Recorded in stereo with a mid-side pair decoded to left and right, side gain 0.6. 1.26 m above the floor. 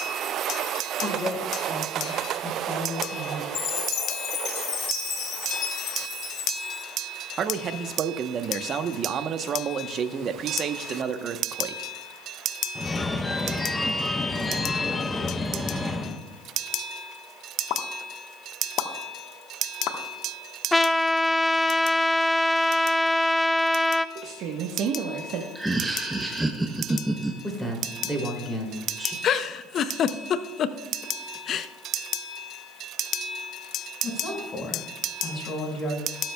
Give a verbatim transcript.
Hardly had he spoken than there sounded the ominous rumble and shaking that presaged another earthquake. Extremely singular, said... With that, they walk again. What's that for? asked Roland Yark.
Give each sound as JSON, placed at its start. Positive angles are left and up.
{"t": 1.0, "sound": "a woman speaking", "azimuth_deg": 30, "distance_m": 2.5}
{"t": 3.5, "sound": "a chime", "azimuth_deg": 55, "distance_m": 1.9}
{"t": 7.4, "sound": "a man speaking", "azimuth_deg": -45, "distance_m": 1.0}
{"t": 12.8, "sound": "a phone ringing", "azimuth_deg": 15, "distance_m": 0.7}
{"t": 17.7, "sound": "a pop", "azimuth_deg": 65, "distance_m": 1.2}
{"t": 20.7, "sound": "a trumpet", "azimuth_deg": 10, "distance_m": 0.5}
{"t": 24.1, "sound": "a woman speaking", "azimuth_deg": -60, "distance_m": 1.3}
{"t": 25.6, "sound": "laughter", "azimuth_deg": -10, "distance_m": 0.9}
{"t": 27.4, "sound": "a man speaking", "azimuth_deg": 0, "distance_m": 3.0}
{"t": 29.2, "sound": "a giggle", "azimuth_deg": 45, "distance_m": 0.6}
{"t": 34.0, "sound": "a woman speaking", "azimuth_deg": 30, "distance_m": 5.5}